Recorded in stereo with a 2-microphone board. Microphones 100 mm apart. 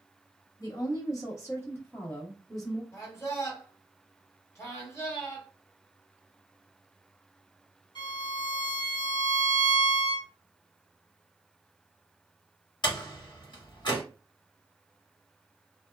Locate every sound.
0.6 s a woman speaking: 40° left (ahead or behind), 1.3 m; by 2.8 s 5° right (ahead or behind), 0.9 m
2.9 s a man speaking: 30° left (ahead or behind), 1.2 m
8.0 s a violin: 50° left (ahead or behind), 1.7 m
12.8 s a door slam: 50° left (ahead or behind), 1.2 m